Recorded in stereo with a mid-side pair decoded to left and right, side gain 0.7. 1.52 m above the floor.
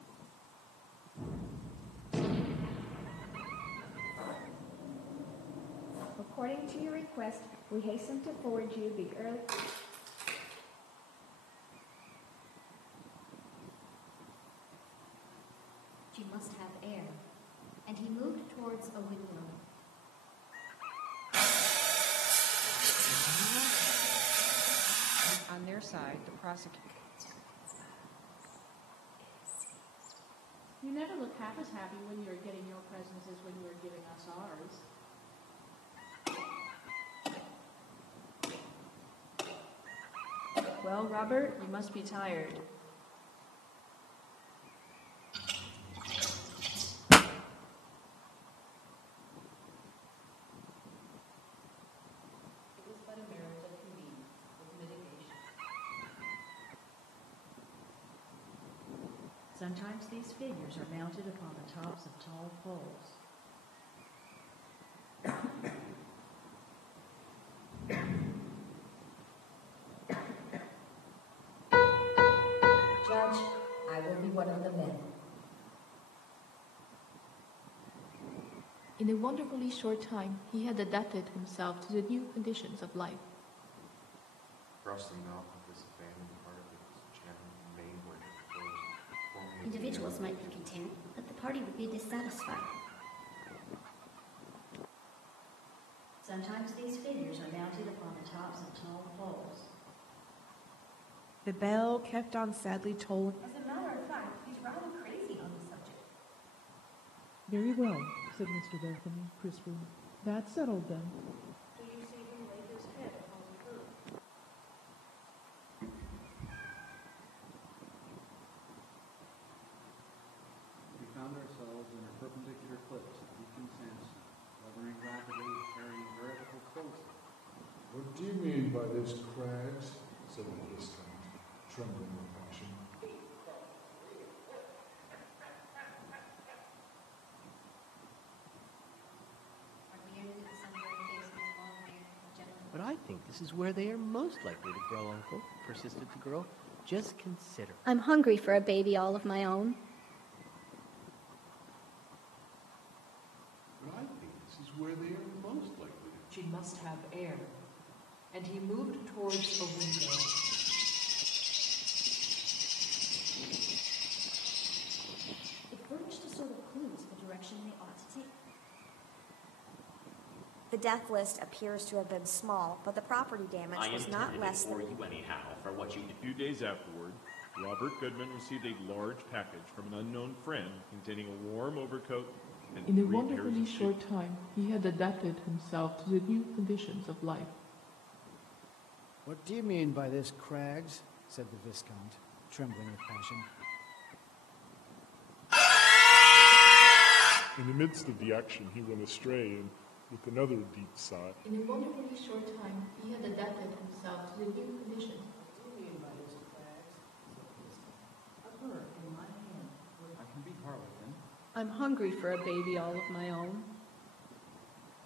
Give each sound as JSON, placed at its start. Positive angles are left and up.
{"t": 1.2, "sound": "a gunshot", "azimuth_deg": 0, "distance_m": 2.5}
{"t": 4.0, "sound": "footsteps", "azimuth_deg": 60, "distance_m": 6.0}
{"t": 6.2, "sound": "a woman speaking", "azimuth_deg": 35, "distance_m": 1.7}
{"t": 9.5, "sound": "a crack", "azimuth_deg": -70, "distance_m": 7.5}
{"t": 16.1, "sound": "a woman speaking", "azimuth_deg": 70, "distance_m": 3.5}
{"t": 21.3, "sound": "breathing", "azimuth_deg": -55, "distance_m": 1.9}
{"t": 25.5, "sound": "a woman speaking", "azimuth_deg": -70, "distance_m": 1.1}
{"t": 26.9, "sound": "whispering", "azimuth_deg": 70, "distance_m": 9.0}
{"t": 30.8, "sound": "a woman speaking", "azimuth_deg": -15, "distance_m": 2.0}
{"t": 36.3, "sound": "an alarm", "azimuth_deg": 10, "distance_m": 5.0}
{"t": 40.8, "sound": "a woman speaking", "azimuth_deg": 20, "distance_m": 2.5}
{"t": 45.4, "sound": "a splash", "azimuth_deg": -50, "distance_m": 5.5}
{"t": 47.1, "sound": "a pop", "azimuth_deg": 5, "distance_m": 0.6}
{"t": 52.8, "sound": "a woman speaking", "azimuth_deg": -30, "distance_m": 6.0}
{"t": 59.5, "sound": "a woman speaking", "azimuth_deg": -10, "distance_m": 1.7}
{"t": 65.2, "sound": "a cough", "azimuth_deg": 50, "distance_m": 1.7}
{"t": 71.7, "sound": "a piano", "azimuth_deg": 65, "distance_m": 2.5}
{"t": 73.0, "sound": "a woman speaking", "azimuth_deg": 65, "distance_m": 6.0}
{"t": 79.0, "sound": "a woman speaking", "azimuth_deg": 25, "distance_m": 1.4}
{"t": 84.8, "sound": "a man speaking", "azimuth_deg": -50, "distance_m": 3.5}
{"t": 89.6, "sound": "a woman speaking", "azimuth_deg": -10, "distance_m": 3.5}
{"t": 96.2, "sound": "a woman speaking", "azimuth_deg": -65, "distance_m": 7.0}
{"t": 101.5, "sound": "a woman speaking", "azimuth_deg": 0, "distance_m": 1.0}
{"t": 103.4, "sound": "a woman speaking", "azimuth_deg": -45, "distance_m": 9.0}
{"t": 107.5, "sound": "a woman speaking", "azimuth_deg": 15, "distance_m": 0.5}
{"t": 111.8, "sound": "a woman speaking", "azimuth_deg": 30, "distance_m": 5.5}
{"t": 115.8, "sound": "a cat meowing", "azimuth_deg": -45, "distance_m": 4.0}
{"t": 121.0, "sound": "a man speaking", "azimuth_deg": -30, "distance_m": 2.0}
{"t": 127.9, "sound": "a man speaking", "azimuth_deg": -15, "distance_m": 4.5}
{"t": 132.9, "sound": "a man speaking", "azimuth_deg": -50, "distance_m": 8.0}
{"t": 139.9, "sound": "a woman speaking", "azimuth_deg": 45, "distance_m": 5.0}
{"t": 142.7, "sound": "a man speaking", "azimuth_deg": -30, "distance_m": 0.7}
{"t": 147.9, "sound": "a woman speaking", "azimuth_deg": -25, "distance_m": 0.5}
{"t": 153.8, "sound": "a man speaking", "azimuth_deg": -70, "distance_m": 3.0}
{"t": 156.3, "sound": "a woman speaking", "azimuth_deg": 5, "distance_m": 5.0}
{"t": 159.3, "sound": "a bird", "azimuth_deg": 70, "distance_m": 7.5}
{"t": 165.7, "sound": "a woman speaking", "azimuth_deg": 50, "distance_m": 2.5}
{"t": 170.7, "sound": "a woman speaking", "azimuth_deg": -65, "distance_m": 0.8}
{"t": 173.8, "sound": "a man speaking", "azimuth_deg": 50, "distance_m": 3.0}
{"t": 176.2, "sound": "a man speaking", "azimuth_deg": 25, "distance_m": 0.8}
{"t": 182.9, "sound": "a woman speaking", "azimuth_deg": 20, "distance_m": 1.1}
{"t": 189.3, "sound": "a man speaking", "azimuth_deg": 50, "distance_m": 0.6}
{"t": 195.5, "sound": "a scream", "azimuth_deg": 35, "distance_m": 1.8}
{"t": 197.6, "sound": "a man speaking", "azimuth_deg": 60, "distance_m": 0.6}
{"t": 201.4, "sound": "a woman speaking", "azimuth_deg": -65, "distance_m": 6.5}
{"t": 205.3, "sound": "a man speaking", "azimuth_deg": -45, "distance_m": 8.5}
{"t": 208.4, "sound": "a woman speaking", "azimuth_deg": -45, "distance_m": 5.0}
{"t": 210.2, "sound": "a man speaking", "azimuth_deg": 30, "distance_m": 3.0}
{"t": 211.6, "sound": "a woman speaking", "azimuth_deg": 5, "distance_m": 1.4}